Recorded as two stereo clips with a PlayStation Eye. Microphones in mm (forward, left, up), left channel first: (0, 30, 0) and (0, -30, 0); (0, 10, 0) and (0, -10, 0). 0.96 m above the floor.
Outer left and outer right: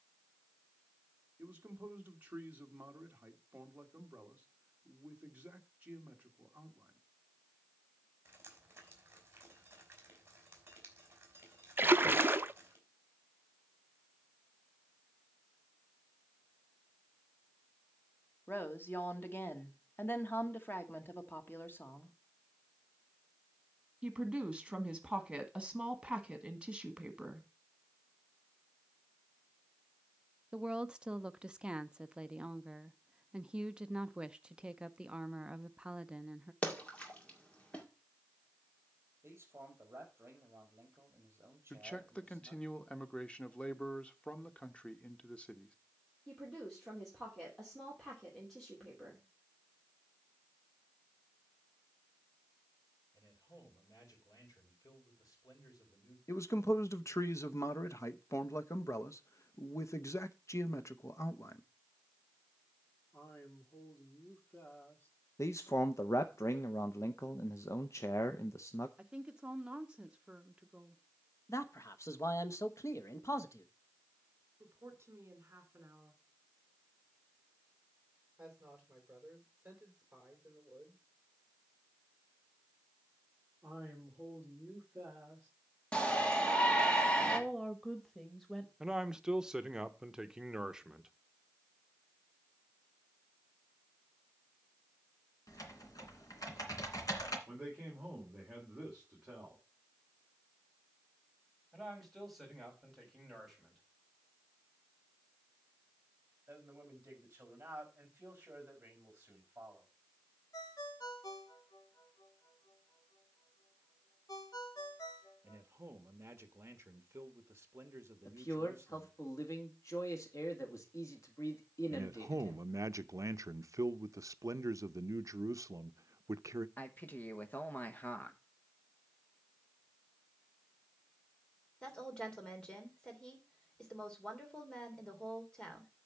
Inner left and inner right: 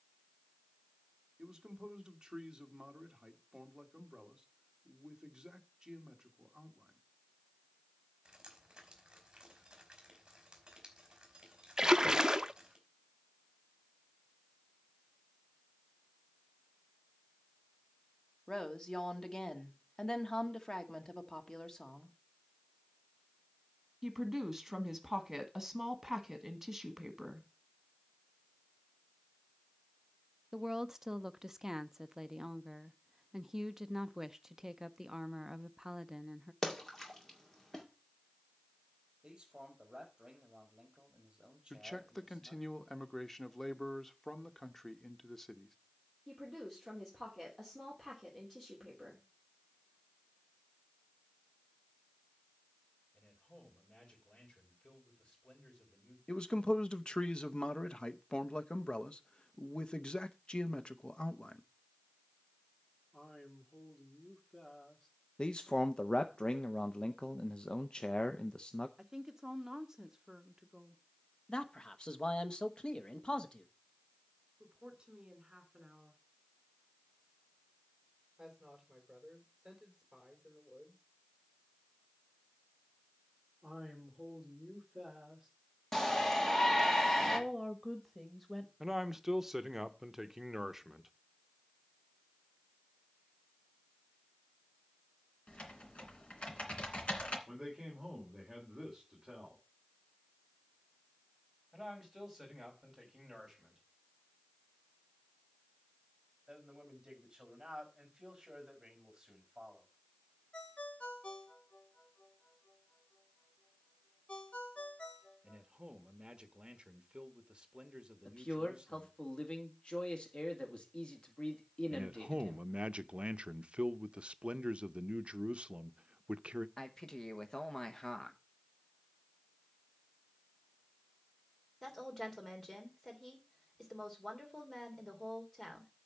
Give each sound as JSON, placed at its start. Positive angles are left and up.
{"t": 1.4, "sound": "a man speaking", "side_deg": -25, "distance_m": 1.7}
{"t": 8.2, "sound": "dripping", "side_deg": -35, "distance_m": 3.5}
{"t": 11.8, "sound": "a splash", "side_deg": -35, "distance_m": 0.5}
{"t": 18.5, "sound": "a woman speaking", "side_deg": 35, "distance_m": 1.3}
{"t": 24.0, "sound": "a woman speaking", "side_deg": -10, "distance_m": 1.2}
{"t": 30.5, "sound": "a woman speaking", "side_deg": -15, "distance_m": 0.5}
{"t": 36.6, "sound": "a splash", "side_deg": 20, "distance_m": 2.0}
{"t": 39.2, "sound": "a man speaking", "side_deg": -40, "distance_m": 4.5}
{"t": 41.7, "sound": "a man speaking", "side_deg": 20, "distance_m": 1.0}
{"t": 46.3, "sound": "a woman speaking", "side_deg": 5, "distance_m": 3.0}
{"t": 53.1, "sound": "a man speaking", "side_deg": 80, "distance_m": 4.0}
{"t": 56.3, "sound": "a man speaking", "side_deg": 55, "distance_m": 0.7}
{"t": 63.1, "sound": "a man speaking", "side_deg": 35, "distance_m": 2.0}
{"t": 65.4, "sound": "a man speaking", "side_deg": 50, "distance_m": 0.6}
{"t": 69.0, "sound": "a woman speaking", "side_deg": -15, "distance_m": 0.7}
{"t": 71.5, "sound": "a man speaking", "side_deg": 50, "distance_m": 0.9}
{"t": 74.6, "sound": "a woman speaking", "side_deg": -40, "distance_m": 3.0}
{"t": 78.4, "sound": "a woman speaking", "side_deg": -15, "distance_m": 5.0}
{"t": 83.6, "sound": "a man speaking", "side_deg": 0, "distance_m": 4.0}
{"t": 85.9, "sound": "a shout", "side_deg": 20, "distance_m": 2.0}
{"t": 87.3, "sound": "a woman speaking", "side_deg": 5, "distance_m": 1.1}
{"t": 88.8, "sound": "a man speaking", "side_deg": -15, "distance_m": 0.8}
{"t": 95.5, "sound": "typing on a keyboard", "side_deg": 75, "distance_m": 2.5}
{"t": 97.5, "sound": "a man speaking", "side_deg": -5, "distance_m": 3.5}
{"t": 101.7, "sound": "a man speaking", "side_deg": 0, "distance_m": 5.0}
{"t": 106.5, "sound": "a man speaking", "side_deg": -30, "distance_m": 4.5}
{"t": 110.5, "sound": "a ringtone", "side_deg": 85, "distance_m": 1.6}
{"t": 115.4, "sound": "a man speaking", "side_deg": -40, "distance_m": 1.4}
{"t": 118.2, "sound": "a man speaking", "side_deg": 55, "distance_m": 2.0}
{"t": 121.9, "sound": "a man speaking", "side_deg": -65, "distance_m": 0.5}
{"t": 126.8, "sound": "a man speaking", "side_deg": 30, "distance_m": 1.0}
{"t": 131.8, "sound": "a woman speaking", "side_deg": 15, "distance_m": 3.0}